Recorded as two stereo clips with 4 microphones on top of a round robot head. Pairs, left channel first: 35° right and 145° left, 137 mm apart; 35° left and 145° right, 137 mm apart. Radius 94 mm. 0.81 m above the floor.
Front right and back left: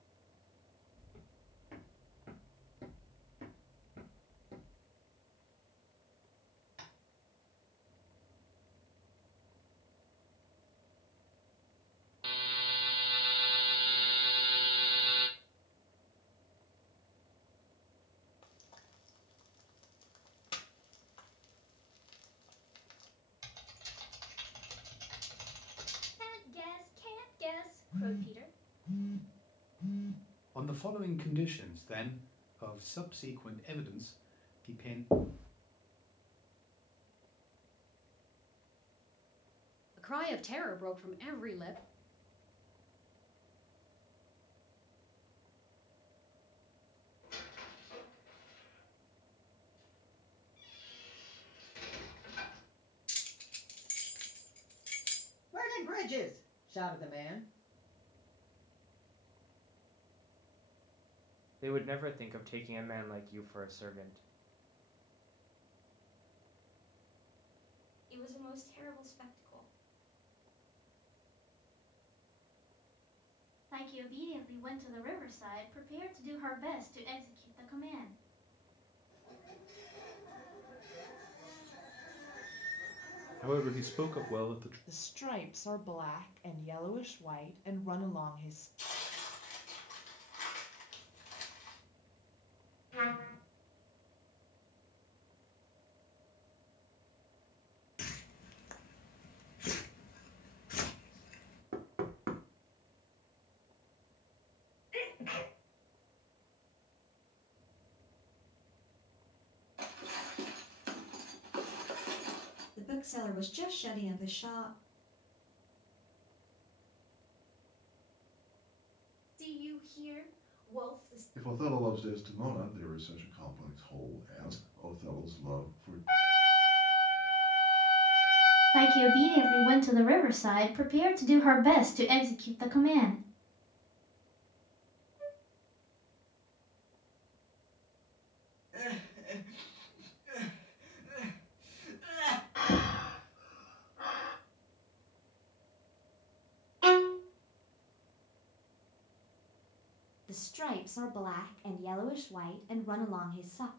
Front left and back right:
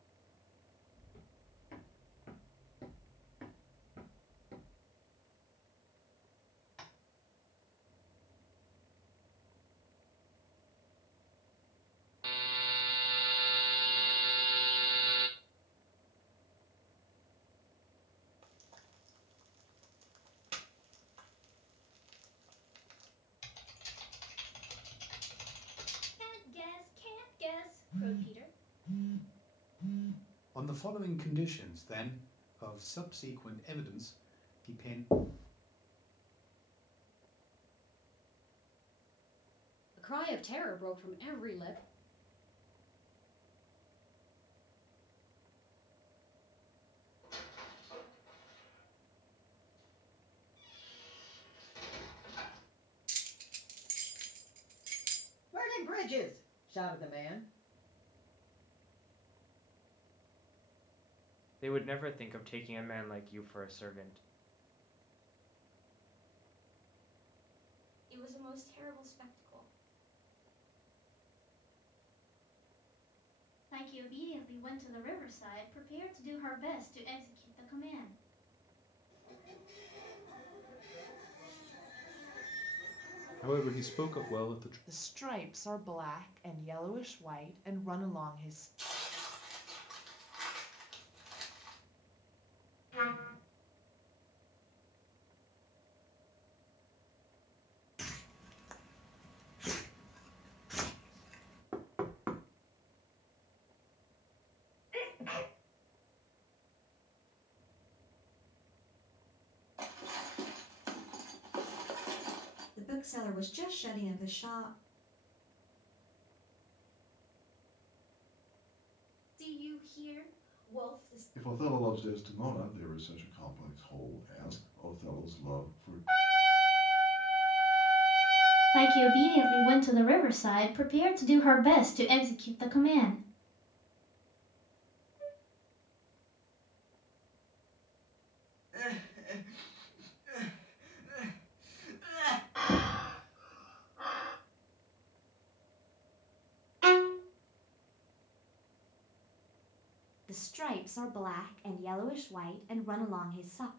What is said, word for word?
Crowed Peter. On the following conditions, then, of subsequent evidence, depend... A cry of terror broke from every lip. Burning bridges! Shouted the man. They would never think of taking a man like you for a servant. It was a most terrible spectacle. Mikey obediently went to the riverside, prepared to do her best to execute the command. However, he spoke up well at the... The stripes are black and yellowish white and run along his... The bookseller was just shutting up his shop. Do you hear? Wolf the... If Othello loves Desdemona, there is such a complex whole as Othello's love for... Mikey obediently went to the riverside, prepared to do her best to execute the command. The stripes are black and yellowish white and run along his sock.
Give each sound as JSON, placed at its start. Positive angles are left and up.
{"t": 0.9, "sound": "footsteps", "azimuth_deg": 50, "distance_m": 1.7}
{"t": 6.8, "sound": "tapping", "azimuth_deg": 120, "distance_m": 0.7}
{"t": 12.2, "sound": "a buzzer", "azimuth_deg": 170, "distance_m": 0.8}
{"t": 18.4, "sound": "frying", "azimuth_deg": -90, "distance_m": 0.6}
{"t": 23.4, "sound": "typing on a keyboard", "azimuth_deg": 75, "distance_m": 1.1}
{"t": 26.2, "sound": "a woman speaking", "azimuth_deg": 25, "distance_m": 1.1}
{"t": 27.9, "sound": "a phone buzzing", "azimuth_deg": 35, "distance_m": 0.8}
{"t": 30.6, "sound": "a man speaking", "azimuth_deg": 20, "distance_m": 0.9}
{"t": 35.1, "sound": "knocking", "azimuth_deg": 70, "distance_m": 0.6}
{"t": 40.0, "sound": "a woman speaking", "azimuth_deg": 45, "distance_m": 0.7}
{"t": 41.7, "sound": "a whoosh", "azimuth_deg": 45, "distance_m": 1.0}
{"t": 47.2, "sound": "a squeak", "azimuth_deg": -30, "distance_m": 1.2}
{"t": 53.1, "sound": "keys jangling", "azimuth_deg": -120, "distance_m": 0.7}
{"t": 55.5, "sound": "a man speaking", "azimuth_deg": 5, "distance_m": 0.9}
{"t": 61.6, "sound": "a man speaking", "azimuth_deg": 110, "distance_m": 0.5}
{"t": 68.1, "sound": "a woman speaking", "azimuth_deg": -100, "distance_m": 1.7}
{"t": 73.7, "sound": "a woman speaking", "azimuth_deg": 65, "distance_m": 1.9}
{"t": 79.1, "sound": "a squeak", "azimuth_deg": 25, "distance_m": 1.8}
{"t": 83.4, "sound": "a man speaking", "azimuth_deg": 75, "distance_m": 0.5}
{"t": 84.9, "sound": "a woman speaking", "azimuth_deg": -55, "distance_m": 0.8}
{"t": 88.8, "sound": "tearing paper", "azimuth_deg": -55, "distance_m": 1.1}
{"t": 92.9, "sound": "a trumpet", "azimuth_deg": 5, "distance_m": 1.9}
{"t": 98.0, "sound": "a whoosh", "azimuth_deg": -55, "distance_m": 0.6}
{"t": 101.7, "sound": "knocking", "azimuth_deg": 135, "distance_m": 0.6}
{"t": 104.9, "sound": "a sneeze", "azimuth_deg": -45, "distance_m": 1.2}
{"t": 109.8, "sound": "dishes clattering", "azimuth_deg": 145, "distance_m": 0.9}
{"t": 112.8, "sound": "a woman speaking", "azimuth_deg": 5, "distance_m": 2.0}
{"t": 119.4, "sound": "a woman speaking", "azimuth_deg": 50, "distance_m": 1.8}
{"t": 121.3, "sound": "a man speaking", "azimuth_deg": 85, "distance_m": 1.3}
{"t": 126.1, "sound": "a trumpet", "azimuth_deg": -50, "distance_m": 0.8}
{"t": 128.7, "sound": "a woman speaking", "azimuth_deg": 75, "distance_m": 1.6}
{"t": 135.2, "sound": "a flute", "azimuth_deg": 45, "distance_m": 1.2}
{"t": 138.7, "sound": "crying", "azimuth_deg": -165, "distance_m": 1.2}
{"t": 142.6, "sound": "breathing", "azimuth_deg": -50, "distance_m": 0.8}
{"t": 146.8, "sound": "a violin", "azimuth_deg": -155, "distance_m": 0.8}
{"t": 150.3, "sound": "a woman speaking", "azimuth_deg": -40, "distance_m": 1.0}